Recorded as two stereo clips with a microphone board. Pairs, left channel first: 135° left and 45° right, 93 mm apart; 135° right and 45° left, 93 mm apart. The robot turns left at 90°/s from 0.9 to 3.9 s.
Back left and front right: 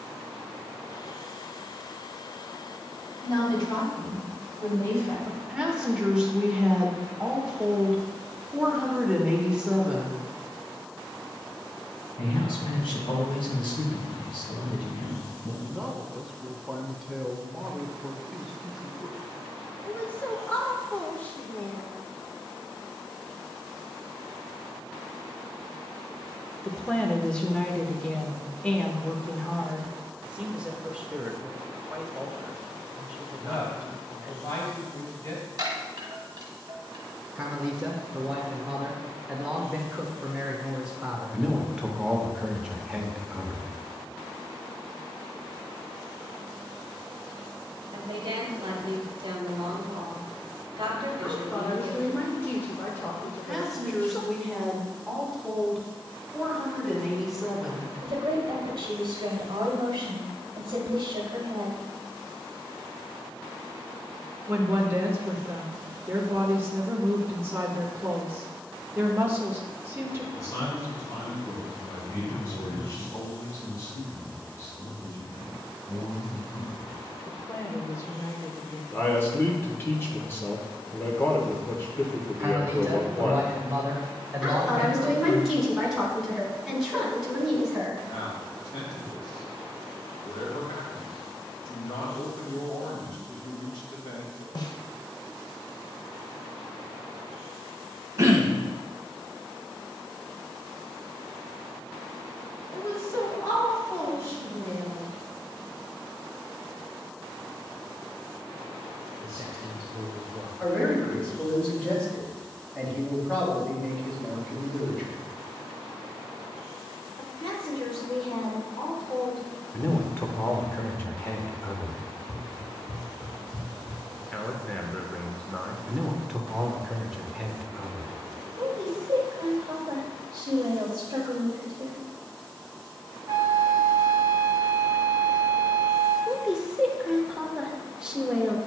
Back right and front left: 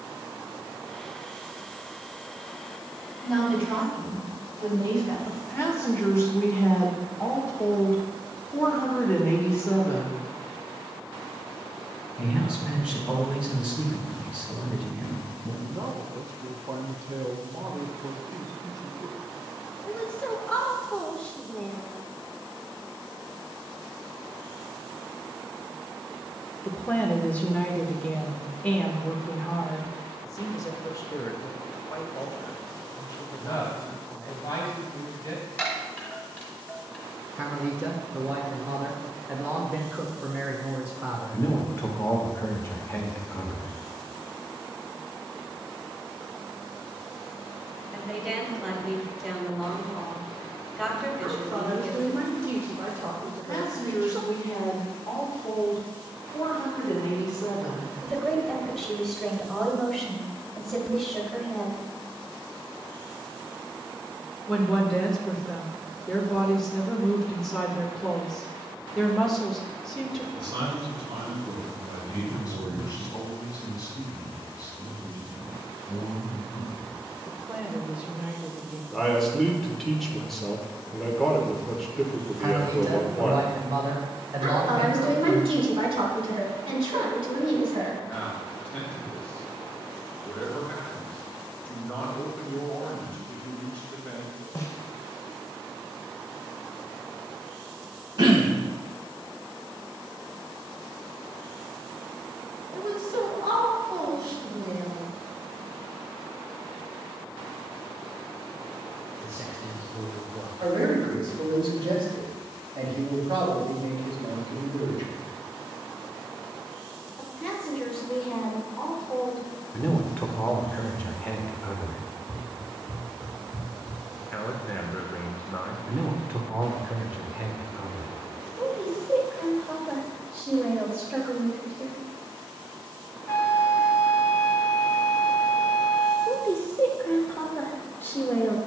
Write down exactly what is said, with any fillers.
Now the dropping, when they fell. Passengers, we had all told four hundred eighty-seven. Hey, how Spanish ship all the way to the sleeping place? The one that you have. No, that's your final tail model for the piece. It was so awful, Chanel. The planet is united again and working hard. It seemed as if her spirit would be quite altered, and she did not. Advised we would get. Carmelita, the wife and mother, had long been cook for Mary Moore's father. I know it took all the courage I had to cover him. As they danced lightly down the long hall, Doctor Bishop thought I was doing my duty by talking to passengers. We had all told four hundred eighty-seven. With a great effort, she restrained all emotion and simply shook her head. When one danced with them, their bodies never moved inside their clothes. Their muscles seemed to... The Silence of Time book by Adrian Sawyer's always in the sleeping place, warm and comfortable. The planet is united again. I asked leave to teach myself, and I thought it was much different than the after a long while. Wife and mother had long I thought I was doing my duty by talking to her and trying to amuse her. Now, attend to this. Whatever happens, do not open your oranges till you reach the banquet. It was so awful, Chanel. The sexton's bold was. Are very graceful and suggestive, and he will probably make his mark in literature. Of passengers we had all told. I know it took all the courage I had to cover him. Alexandra reigns nine. I know it took all the courage I had to cover him. Don't be sick, Grandpapa, she wailed, struggling with her tears. Don't be sick, Grandpapa, she wailed,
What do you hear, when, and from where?
3.2 s a woman speaking: 145° left, 3 m; by 5.2 s 85° left, 3 m
5.3 s a woman speaking: 115° right, 1.1 m
12.2 s a man speaking: 120° left, 2 m
15.6 s a man speaking: 40° left, 0.9 m
19.9 s a woman speaking: 170° left, 0.9 m
26.6 s a woman speaking: 165° right, 0.8 m
30.2 s a man speaking: 115° right, 0.9 m
33.4 s a man speaking: straight behind, 2.5 m
35.6 s a chime: 65° right, 1.7 m
37.4 s a man speaking: 15° left, 0.8 m
41.3 s a man speaking: 115° right, 1.0 m
47.9 s a woman speaking: 45° right, 1.6 m
51.2 s a woman speaking: 80° left, 1.0 m
53.2 s a woman speaking: 135° right, 1.6 m
58.0 s a woman speaking: 50° right, 1.9 m
64.5 s a woman speaking: 55° right, 0.8 m
70.3 s a man speaking: 80° left, 3 m
72.1 s a man speaking: straight behind, 2.5 m
77.3 s a woman speaking: 110° left, 0.9 m
78.9 s a man speaking: 140° left, 0.9 m
82.4 s a man speaking: 10° left, 1.7 m
84.4 s a woman speaking: 45° left, 2.5 m
88.0 s a man speaking: 150° left, 2 m
94.5 s a snare drum: 170° left, 0.7 m
98.2 s throat clearing: 10° left, 1.1 m
102.7 s a woman speaking: 85° left, 2.5 m
109.2 s a man speaking: 5° right, 1.1 m
110.6 s a man speaking: 55° left, 2.5 m
117.2 s a woman speaking: 145° left, 2.5 m
119.7 s a man speaking: 170° left, 0.9 m
122.0 s running footsteps: 140° left, 1.2 m; by 124.2 s 95° left, 2 m
124.3 s a man speaking: 165° right, 0.8 m
125.9 s a man speaking: 30° left, 0.8 m
128.6 s a woman speaking: 25° right, 1.5 m
133.3 s a flute: 75° right, 1.1 m
136.3 s a woman speaking: 115° right, 0.8 m